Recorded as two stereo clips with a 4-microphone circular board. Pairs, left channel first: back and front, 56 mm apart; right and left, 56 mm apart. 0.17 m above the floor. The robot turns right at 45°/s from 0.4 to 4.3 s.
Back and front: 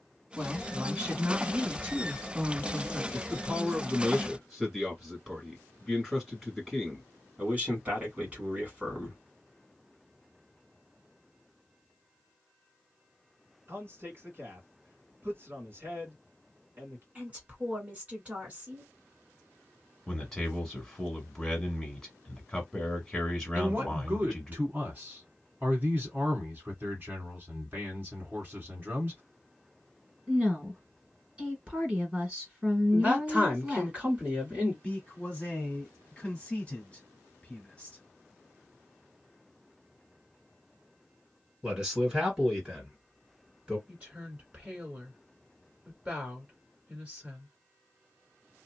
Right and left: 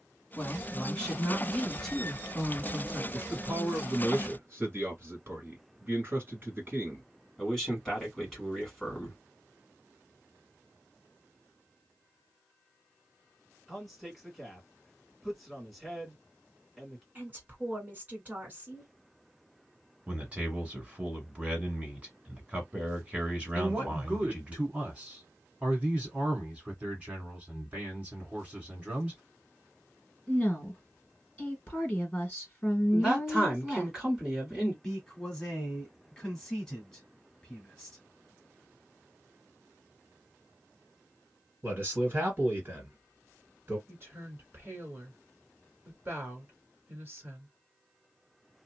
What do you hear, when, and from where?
0.4 s a woman speaking: 75° right, 1.7 m; by 3.0 s 40° left, 1.7 m
3.1 s a man speaking: 25° left, 1.4 m; by 7.0 s 75° left, 1.4 m
7.4 s a man speaking: 10° right, 1.7 m
13.7 s a man speaking: straight ahead, 1.3 m
17.1 s a woman speaking: 50° left, 1.6 m
20.1 s a man speaking: 105° left, 1.3 m
23.6 s a man speaking: 35° left, 1.9 m
30.3 s a woman speaking: 45° right, 1.7 m
32.9 s a man speaking: 25° left, 1.8 m
34.8 s a man speaking: 160° right, 1.3 m
41.6 s a man speaking: 65° left, 1.9 m
43.9 s a woman speaking: 55° left, 1.5 m